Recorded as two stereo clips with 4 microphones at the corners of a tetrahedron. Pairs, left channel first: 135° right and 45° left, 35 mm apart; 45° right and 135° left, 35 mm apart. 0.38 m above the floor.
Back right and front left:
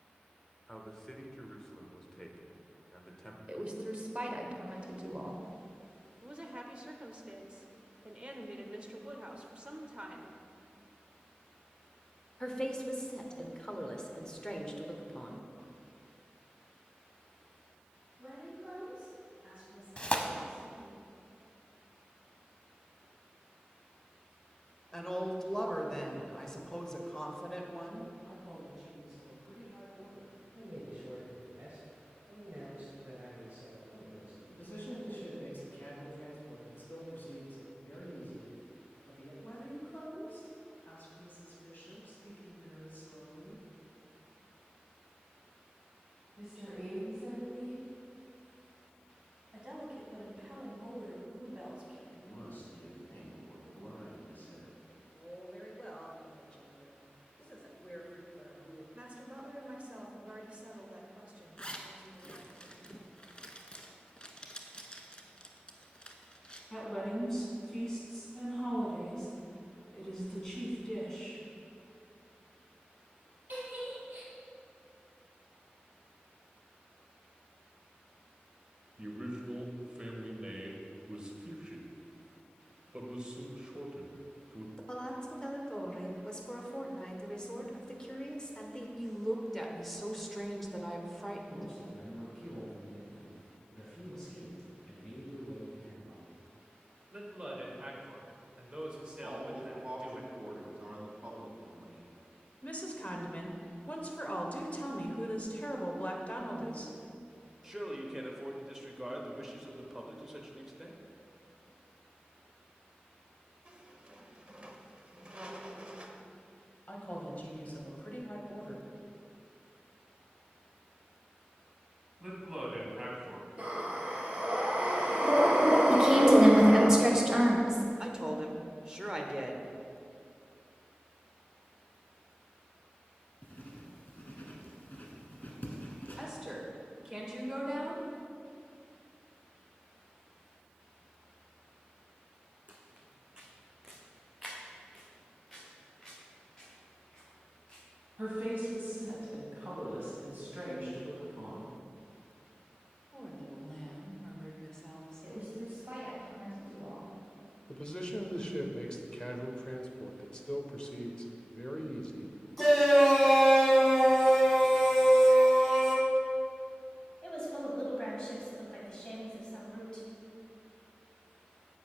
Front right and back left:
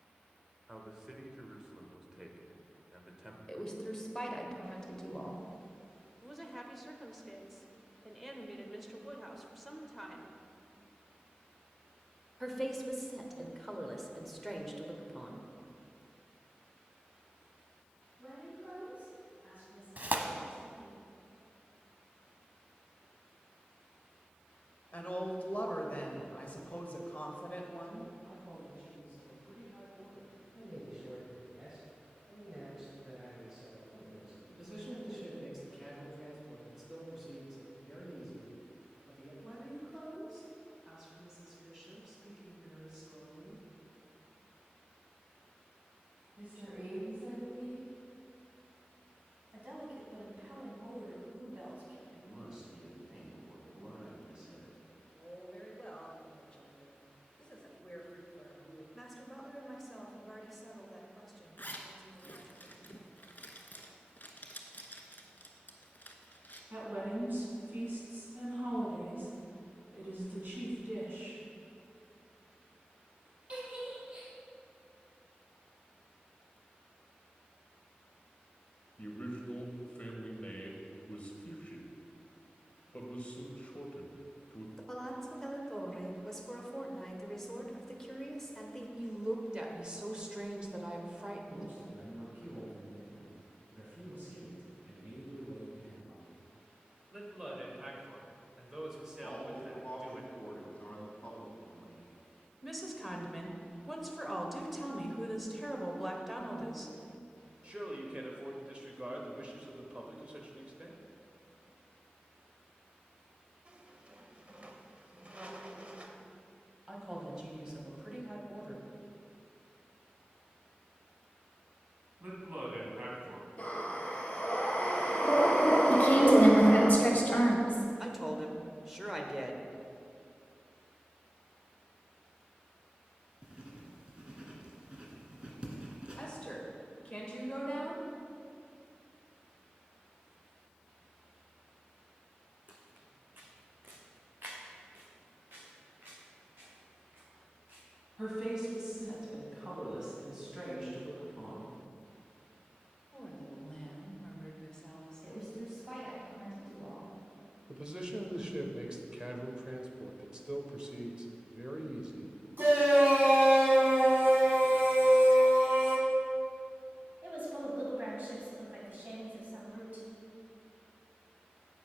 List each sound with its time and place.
0.7 s a man speaking: 170° left, 1.1 m
3.5 s a woman speaking: 20° left, 1.2 m
6.2 s a woman speaking: 50° left, 0.9 m
12.4 s a woman speaking: 140° right, 0.9 m
18.2 s a woman speaking: 90° left, 4 m
20.0 s tearing paper: 170° left, 0.8 m
24.9 s a woman speaking: 65° right, 1.2 m
28.2 s a woman speaking: 130° left, 3.5 m
30.5 s a man speaking: 65° left, 2 m
34.5 s a man speaking: 145° right, 3 m
39.4 s a woman speaking: 155° right, 3.5 m
46.4 s a woman speaking: 120° left, 2.5 m
49.5 s a woman speaking: 105° left, 2.5 m
52.1 s a man speaking: 160° right, 3 m
55.1 s a woman speaking: 95° right, 1.5 m
58.9 s a woman speaking: 45° left, 1.5 m
61.6 s a zipper: 75° right, 0.9 m
66.7 s a woman speaking: 150° left, 3 m
73.5 s a giggle: 80° left, 3.5 m
79.0 s a man speaking: 5° right, 1.4 m
84.8 s a woman speaking: 115° right, 1.2 m
89.0 s a woman speaking: 140° left, 1.1 m
91.5 s a man speaking: 150° left, 3.5 m
97.1 s a man speaking: 75° left, 1.7 m
99.2 s a man speaking: straight ahead, 2 m
102.6 s a woman speaking: 140° right, 1.1 m
107.6 s a man speaking: 115° left, 1.2 m
113.7 s a squeak: 95° left, 0.8 m
116.9 s a woman speaking: 165° right, 1.8 m
122.2 s a man speaking: 120° left, 2.5 m
123.6 s breathing: straight ahead, 1.8 m
125.9 s a woman speaking: 25° right, 1.4 m
128.0 s a man speaking: 70° left, 0.9 m
133.4 s writing: 170° right, 1.6 m
136.2 s a woman speaking: 10° right, 1.7 m
142.7 s footsteps: 90° left, 1.7 m; by 147.8 s 155° left, 5 m
148.2 s a woman speaking: 65° left, 2.5 m
153.1 s a woman speaking: 85° right, 1.5 m
155.2 s a woman speaking: 60° left, 1.7 m
157.7 s a man speaking: straight behind, 1.0 m
162.6 s a shout: 135° left, 3 m
167.2 s a woman speaking: 165° left, 2.5 m